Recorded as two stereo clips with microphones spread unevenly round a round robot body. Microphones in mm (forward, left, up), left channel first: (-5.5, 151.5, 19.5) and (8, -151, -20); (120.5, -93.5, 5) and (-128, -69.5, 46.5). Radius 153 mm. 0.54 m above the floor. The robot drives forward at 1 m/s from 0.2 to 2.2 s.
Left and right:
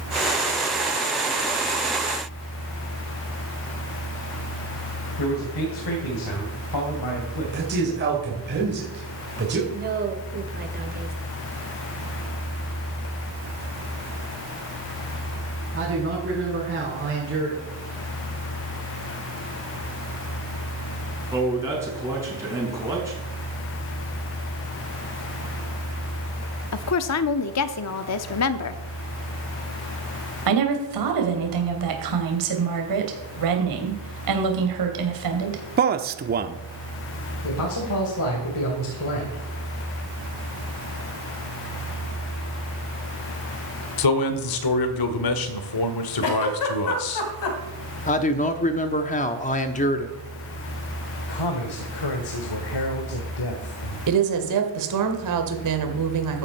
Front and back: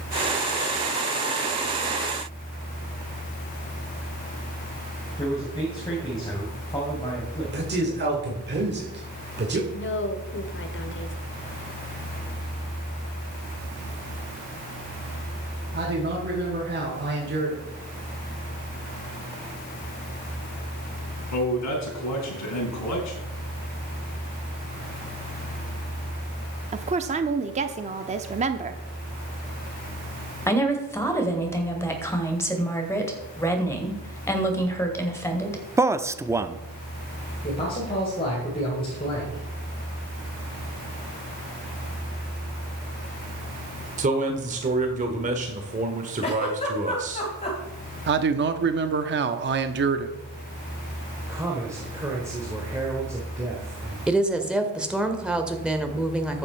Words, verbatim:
There was a faint scraping sound, followed by a click. Het is elke benzik. But you? No, I don't. I do not remember how I endured it. Oh, that's a collection to end collection. Of course, I'm only guessing all this, remember. I never thought of anything of that kind, said Margaret, reddening and looking hurt and offended. First one. The Apostle Paul's life would be always blank. So ends the story of Gilgamesh in the form which survives to us. I do not remember how I endured it. Common occurrences were heralds of death. It is as if the storm clouds within are moving like a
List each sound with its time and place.
5.2 s a man speaking: 70° left, 2.5 m
7.5 s a man speaking: 140° right, 3 m
9.7 s a woman speaking: 35° right, 1.8 m
15.7 s a man speaking: 140° right, 5 m
21.3 s a man speaking: 5° right, 5 m
26.7 s a woman speaking: 110° left, 0.8 m
30.5 s a woman speaking: 80° right, 2.5 m
35.8 s a man speaking: 100° right, 0.8 m
37.4 s a man speaking: 60° left, 3 m
44.0 s a man speaking: 105° left, 1.6 m
46.2 s a giggle: 65° left, 2.5 m
48.1 s a man speaking: 155° left, 1.0 m
51.2 s a man speaking: 90° left, 1.6 m
54.1 s a woman speaking: 95° right, 2 m